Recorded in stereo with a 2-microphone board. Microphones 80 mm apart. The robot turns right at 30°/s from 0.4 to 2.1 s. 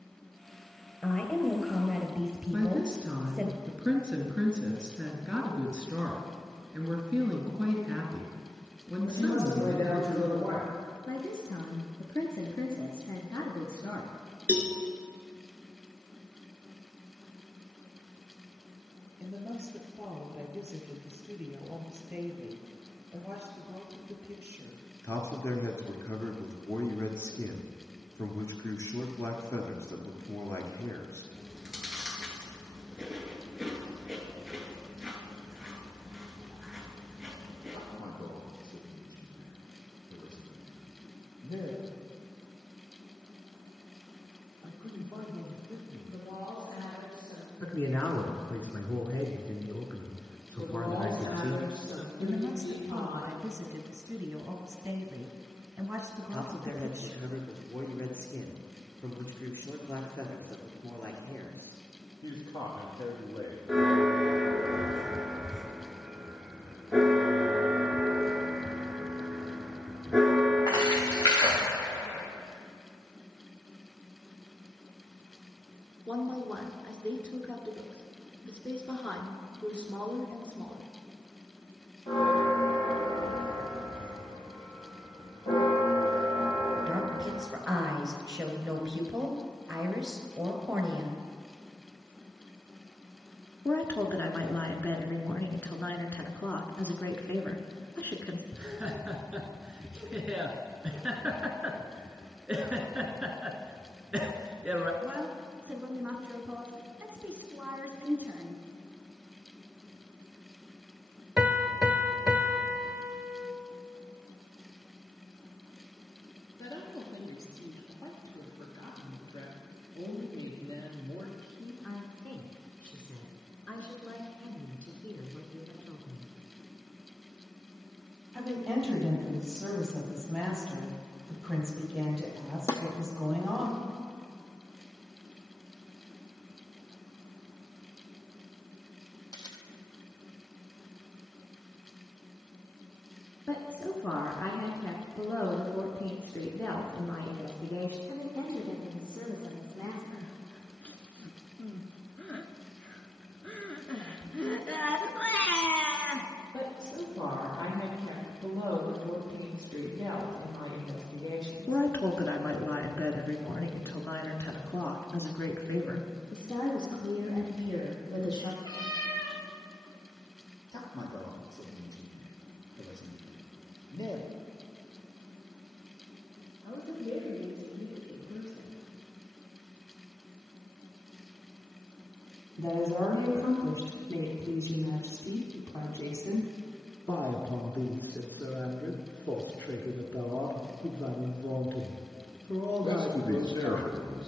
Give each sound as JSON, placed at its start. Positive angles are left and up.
{"t": 1.0, "sound": "a woman speaking", "azimuth_deg": 155, "distance_m": 2.5}
{"t": 2.5, "sound": "a woman speaking", "side_deg": 0, "distance_m": 2.0}
{"t": 9.1, "sound": "a man speaking", "side_deg": 45, "distance_m": 2.5}
{"t": 11.1, "sound": "a woman speaking", "side_deg": 40, "distance_m": 1.3}
{"t": 14.5, "sound": "a cowbell", "side_deg": -20, "distance_m": 1.6}
{"t": 19.2, "sound": "a woman speaking", "side_deg": -15, "distance_m": 3.0}
{"t": 25.0, "sound": "a man speaking", "side_deg": 35, "distance_m": 1.4}
{"t": 31.3, "sound": "chewing", "side_deg": -10, "distance_m": 2.0}
{"t": 37.7, "sound": "a man speaking", "side_deg": 60, "distance_m": 4.0}
{"t": 44.6, "sound": "a man speaking", "side_deg": 25, "distance_m": 3.0}
{"t": 46.1, "sound": "a woman speaking", "side_deg": 65, "distance_m": 4.0}
{"t": 47.6, "sound": "a man speaking", "side_deg": 25, "distance_m": 1.3}
{"t": 50.6, "sound": "a woman speaking", "side_deg": 70, "distance_m": 3.5}
{"t": 52.2, "sound": "a woman speaking", "side_deg": -20, "distance_m": 1.1}
{"t": 56.3, "sound": "a man speaking", "side_deg": 30, "distance_m": 1.7}
{"t": 62.2, "sound": "a man speaking", "side_deg": 60, "distance_m": 2.0}
{"t": 63.7, "sound": "a bell", "side_deg": -5, "distance_m": 0.6}
{"t": 70.7, "sound": "tearing paper", "side_deg": 45, "distance_m": 4.0}
{"t": 76.1, "sound": "a woman speaking", "side_deg": 15, "distance_m": 1.5}
{"t": 82.1, "sound": "a bell", "side_deg": 70, "distance_m": 2.5}
{"t": 86.9, "sound": "a woman speaking", "side_deg": -10, "distance_m": 1.3}
{"t": 93.7, "sound": "a woman speaking", "side_deg": 25, "distance_m": 1.1}
{"t": 98.5, "sound": "laughter", "side_deg": -15, "distance_m": 1.5}
{"t": 105.0, "sound": "a woman speaking", "side_deg": -20, "distance_m": 1.1}
{"t": 111.4, "sound": "a piano", "side_deg": -5, "distance_m": 0.9}
{"t": 116.6, "sound": "a woman speaking", "side_deg": 50, "distance_m": 2.0}
{"t": 121.8, "sound": "a woman speaking", "side_deg": 20, "distance_m": 1.4}
{"t": 128.3, "sound": "a woman speaking", "side_deg": 0, "distance_m": 4.0}
{"t": 132.7, "sound": "a snare drum", "side_deg": 30, "distance_m": 0.9}
{"t": 139.3, "sound": "a camera shutter", "side_deg": 55, "distance_m": 1.0}
{"t": 143.5, "sound": "a woman speaking", "side_deg": 30, "distance_m": 1.2}
{"t": 148.1, "sound": "a woman speaking", "side_deg": 55, "distance_m": 3.5}
{"t": 150.1, "sound": "crying", "side_deg": 15, "distance_m": 0.8}
{"t": 156.5, "sound": "a woman speaking", "side_deg": 50, "distance_m": 2.5}
{"t": 161.7, "sound": "a woman speaking", "side_deg": 30, "distance_m": 1.3}
{"t": 166.3, "sound": "a woman speaking", "side_deg": 70, "distance_m": 3.5}
{"t": 168.6, "sound": "a cat meowing", "side_deg": 75, "distance_m": 4.0}
{"t": 170.7, "sound": "a man speaking", "side_deg": 50, "distance_m": 2.0}
{"t": 176.6, "sound": "a woman speaking", "side_deg": 65, "distance_m": 4.5}
{"t": 182.6, "sound": "a woman speaking", "side_deg": 40, "distance_m": 3.0}
{"t": 187.1, "sound": "a man speaking", "side_deg": 20, "distance_m": 1.2}
{"t": 192.8, "sound": "a man speaking", "side_deg": 55, "distance_m": 1.8}